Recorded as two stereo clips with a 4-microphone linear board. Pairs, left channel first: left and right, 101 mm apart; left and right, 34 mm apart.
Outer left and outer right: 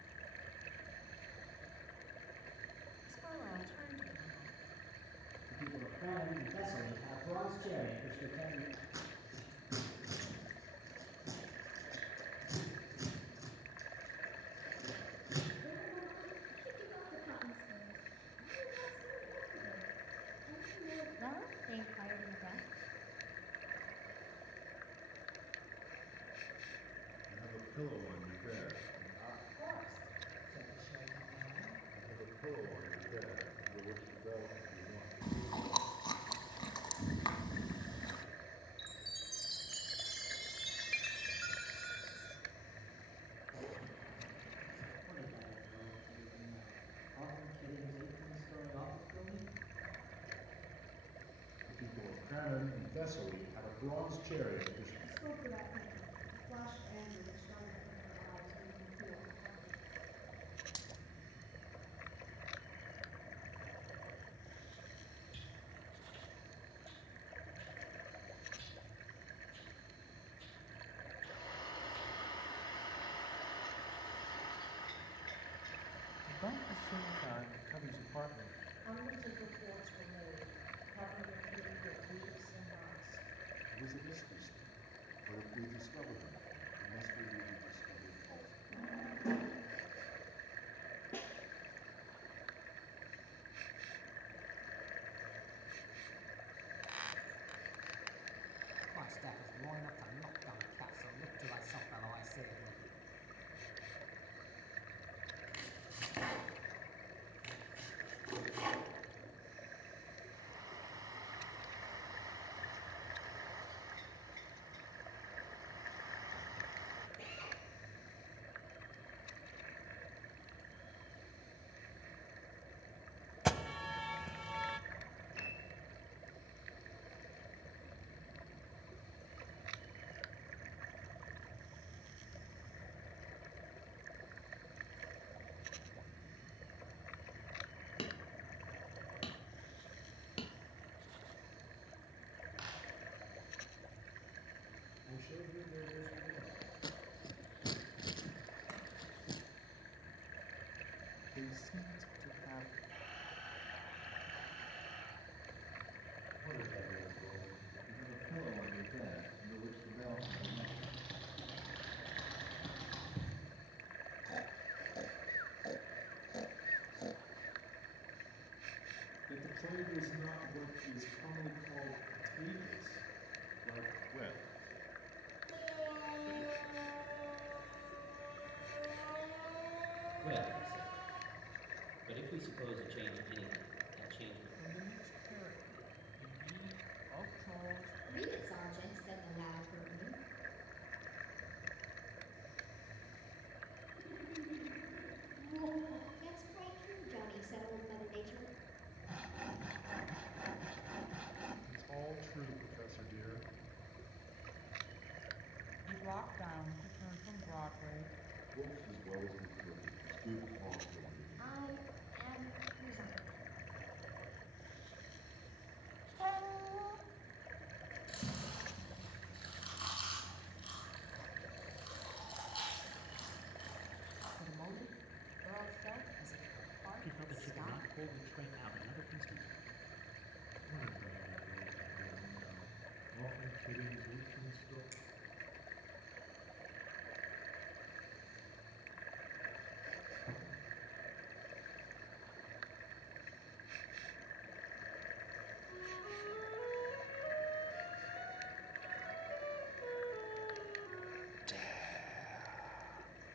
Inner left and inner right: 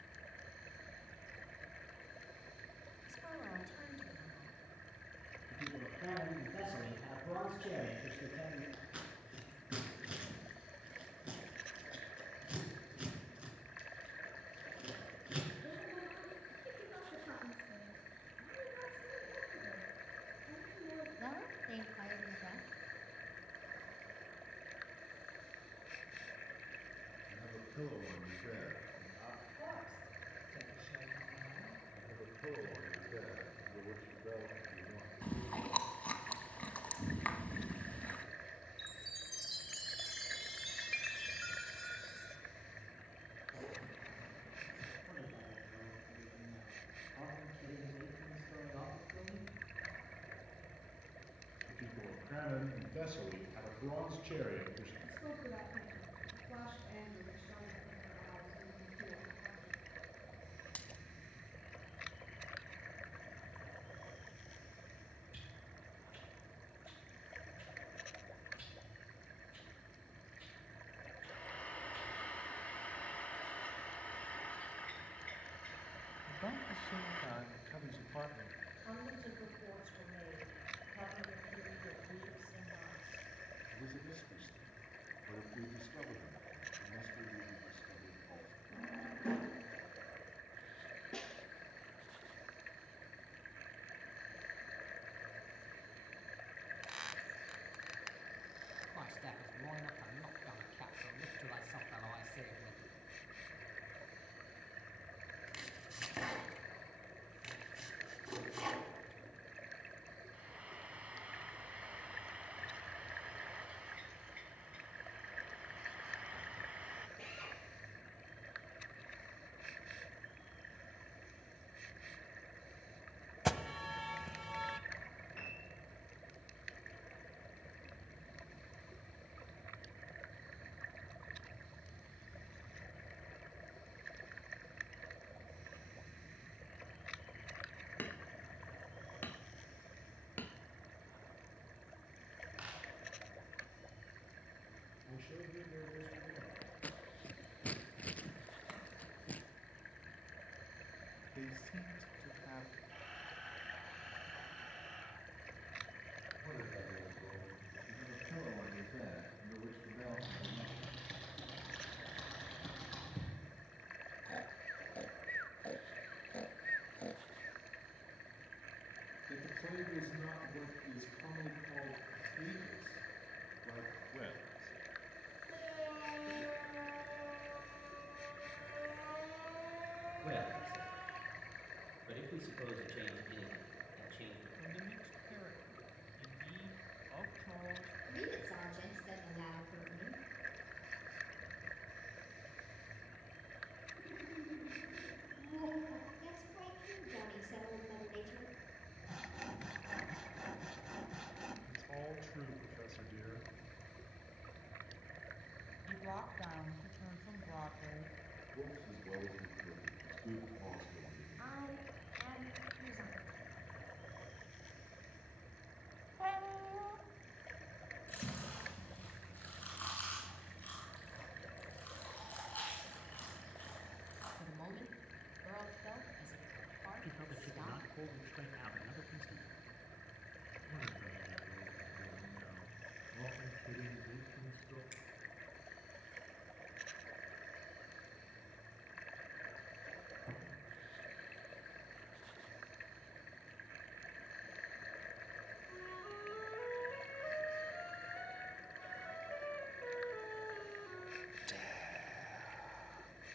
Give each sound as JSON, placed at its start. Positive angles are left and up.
{"t": 3.1, "sound": "a woman speaking", "side_deg": -10, "distance_m": 2.0}
{"t": 5.5, "sound": "a man speaking", "side_deg": -35, "distance_m": 3.5}
{"t": 8.7, "sound": "scissors", "side_deg": -30, "distance_m": 3.0}
{"t": 15.6, "sound": "a woman speaking", "side_deg": -60, "distance_m": 3.5}
{"t": 21.2, "sound": "a woman speaking", "side_deg": -20, "distance_m": 1.7}
{"t": 27.3, "sound": "a man speaking", "side_deg": 0, "distance_m": 3.5}
{"t": 29.2, "sound": "a woman speaking", "side_deg": -40, "distance_m": 4.0}
{"t": 31.9, "sound": "a man speaking", "side_deg": -75, "distance_m": 8.0}
{"t": 35.2, "sound": "chewing", "side_deg": 50, "distance_m": 1.2}
{"t": 38.8, "sound": "a chime", "side_deg": 0, "distance_m": 1.8}
{"t": 43.5, "sound": "a zipper", "side_deg": 0, "distance_m": 1.8}
{"t": 45.0, "sound": "a man speaking", "side_deg": -40, "distance_m": 2.5}
{"t": 51.7, "sound": "a man speaking", "side_deg": -35, "distance_m": 4.0}
{"t": 55.0, "sound": "a woman speaking", "side_deg": -45, "distance_m": 4.0}
{"t": 60.8, "sound": "a dropped coin", "side_deg": 45, "distance_m": 0.6}
{"t": 65.3, "sound": "a whoosh", "side_deg": -80, "distance_m": 7.0}
{"t": 71.2, "sound": "frying", "side_deg": 45, "distance_m": 2.0}
{"t": 76.3, "sound": "a man speaking", "side_deg": 30, "distance_m": 1.4}
{"t": 78.8, "sound": "a woman speaking", "side_deg": -45, "distance_m": 4.5}
{"t": 83.7, "sound": "a man speaking", "side_deg": 40, "distance_m": 1.5}
{"t": 88.7, "sound": "a drawer", "side_deg": 35, "distance_m": 6.0}
{"t": 91.1, "sound": "a snare drum", "side_deg": 20, "distance_m": 0.9}
{"t": 96.8, "sound": "a squeak", "side_deg": -15, "distance_m": 0.5}
{"t": 99.0, "sound": "a man speaking", "side_deg": -30, "distance_m": 1.7}
{"t": 105.5, "sound": "chopping", "side_deg": -20, "distance_m": 1.8}
{"t": 110.3, "sound": "frying", "side_deg": -40, "distance_m": 0.9}
{"t": 117.2, "sound": "a drill", "side_deg": 25, "distance_m": 8.0}
{"t": 123.5, "sound": "an alarm", "side_deg": -5, "distance_m": 0.7}
{"t": 125.4, "sound": "a piano", "side_deg": 30, "distance_m": 5.5}
{"t": 138.0, "sound": "hammering", "side_deg": 80, "distance_m": 0.8}
{"t": 142.6, "sound": "a dropped coin", "side_deg": -50, "distance_m": 3.0}
{"t": 145.1, "sound": "a man speaking", "side_deg": -30, "distance_m": 4.0}
{"t": 146.6, "sound": "scissors", "side_deg": 50, "distance_m": 0.6}
{"t": 148.7, "sound": "chopping", "side_deg": -25, "distance_m": 2.5}
{"t": 151.3, "sound": "a man speaking", "side_deg": 40, "distance_m": 1.2}
{"t": 152.9, "sound": "a camera shutter", "side_deg": 5, "distance_m": 2.5}
{"t": 156.4, "sound": "a man speaking", "side_deg": 35, "distance_m": 9.0}
{"t": 157.9, "sound": "a man speaking", "side_deg": -50, "distance_m": 2.5}
{"t": 160.0, "sound": "typing on a keyboard", "side_deg": 10, "distance_m": 6.0}
{"t": 164.2, "sound": "snoring", "side_deg": 45, "distance_m": 0.7}
{"t": 169.3, "sound": "a man speaking", "side_deg": 40, "distance_m": 3.5}
{"t": 174.1, "sound": "a man speaking", "side_deg": 20, "distance_m": 1.0}
{"t": 175.5, "sound": "a shout", "side_deg": -65, "distance_m": 3.5}
{"t": 180.2, "sound": "a man speaking", "side_deg": -70, "distance_m": 4.5}
{"t": 184.6, "sound": "a man speaking", "side_deg": -35, "distance_m": 1.7}
{"t": 188.1, "sound": "a woman speaking", "side_deg": 20, "distance_m": 5.5}
{"t": 193.9, "sound": "laughter", "side_deg": -60, "distance_m": 2.5}
{"t": 196.2, "sound": "a woman speaking", "side_deg": 0, "distance_m": 5.0}
{"t": 199.1, "sound": "sawing", "side_deg": -15, "distance_m": 1.0}
{"t": 201.7, "sound": "a man speaking", "side_deg": -15, "distance_m": 1.7}
{"t": 205.9, "sound": "a woman speaking", "side_deg": 0, "distance_m": 1.1}
{"t": 208.6, "sound": "a man speaking", "side_deg": -75, "distance_m": 5.0}
{"t": 211.4, "sound": "a woman speaking", "side_deg": -55, "distance_m": 2.5}
{"t": 216.2, "sound": "a cat meowing", "side_deg": -40, "distance_m": 0.6}
{"t": 218.1, "sound": "chewing", "side_deg": 60, "distance_m": 6.0}
{"t": 224.4, "sound": "a woman speaking", "side_deg": -35, "distance_m": 1.8}
{"t": 227.0, "sound": "a man speaking", "side_deg": -65, "distance_m": 1.9}
{"t": 230.7, "sound": "a man speaking", "side_deg": 60, "distance_m": 3.0}
{"t": 234.9, "sound": "a finger snap", "side_deg": -30, "distance_m": 2.0}
{"t": 240.3, "sound": "a cupboard door", "side_deg": -55, "distance_m": 3.5}
{"t": 245.7, "sound": "a flute", "side_deg": 65, "distance_m": 1.4}
{"t": 251.5, "sound": "whispering", "side_deg": 10, "distance_m": 1.1}